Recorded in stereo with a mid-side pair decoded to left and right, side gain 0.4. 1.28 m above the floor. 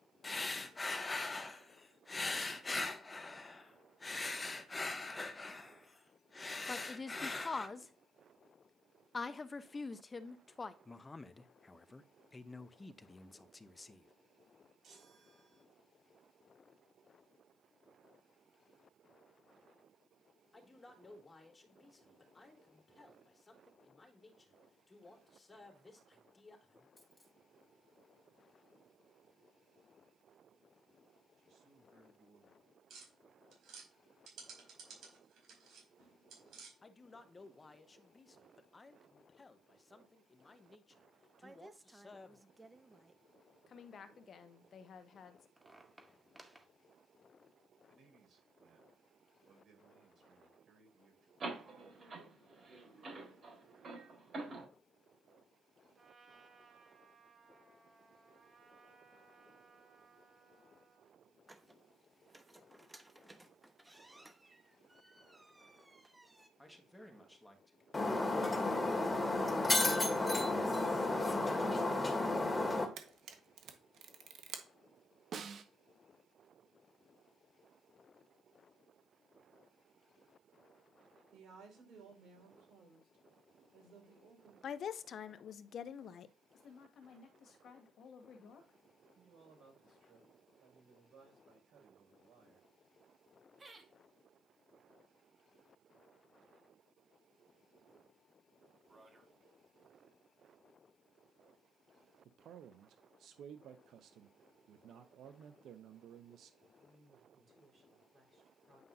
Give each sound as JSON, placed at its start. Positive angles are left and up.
{"t": 0.2, "sound": "breathing", "azimuth_deg": 30, "distance_m": 1.1}
{"t": 6.7, "sound": "a woman speaking", "azimuth_deg": 35, "distance_m": 0.9}
{"t": 10.8, "sound": "a man speaking", "azimuth_deg": 30, "distance_m": 0.8}
{"t": 14.8, "sound": "a chime", "azimuth_deg": -55, "distance_m": 5.5}
{"t": 20.5, "sound": "a man speaking", "azimuth_deg": 30, "distance_m": 3.0}
{"t": 27.0, "sound": "a dropped coin", "azimuth_deg": 15, "distance_m": 3.5}
{"t": 31.4, "sound": "a man speaking", "azimuth_deg": -65, "distance_m": 6.0}
{"t": 32.9, "sound": "tapping", "azimuth_deg": -65, "distance_m": 4.5}
{"t": 36.8, "sound": "a man speaking", "azimuth_deg": 35, "distance_m": 1.0}
{"t": 41.4, "sound": "a woman speaking", "azimuth_deg": -15, "distance_m": 1.0}
{"t": 43.7, "sound": "a woman speaking", "azimuth_deg": 65, "distance_m": 1.1}
{"t": 45.6, "sound": "a squeak", "azimuth_deg": -5, "distance_m": 1.6}
{"t": 47.9, "sound": "a man speaking", "azimuth_deg": -55, "distance_m": 5.0}
{"t": 51.4, "sound": "a door slam", "azimuth_deg": -45, "distance_m": 4.5}
{"t": 56.0, "sound": "a trumpet", "azimuth_deg": -35, "distance_m": 2.0}
{"t": 61.5, "sound": "a squeak", "azimuth_deg": -5, "distance_m": 1.1}
{"t": 66.6, "sound": "a man speaking", "azimuth_deg": 15, "distance_m": 1.8}
{"t": 67.9, "sound": "breaking glass", "azimuth_deg": 30, "distance_m": 2.0}
{"t": 73.0, "sound": "a camera shutter", "azimuth_deg": -65, "distance_m": 1.4}
{"t": 75.3, "sound": "a snare drum", "azimuth_deg": -55, "distance_m": 1.1}
{"t": 81.3, "sound": "a woman speaking", "azimuth_deg": -70, "distance_m": 4.5}
{"t": 84.6, "sound": "a woman speaking", "azimuth_deg": 65, "distance_m": 0.6}
{"t": 86.5, "sound": "a woman speaking", "azimuth_deg": 70, "distance_m": 1.9}
{"t": 89.2, "sound": "a man speaking", "azimuth_deg": -60, "distance_m": 6.0}
{"t": 93.6, "sound": "laughter", "azimuth_deg": -30, "distance_m": 3.0}
{"t": 98.9, "sound": "a man speaking", "azimuth_deg": -30, "distance_m": 4.0}
{"t": 102.2, "sound": "a man speaking", "azimuth_deg": -70, "distance_m": 0.7}
{"t": 106.6, "sound": "a woman speaking", "azimuth_deg": -40, "distance_m": 4.5}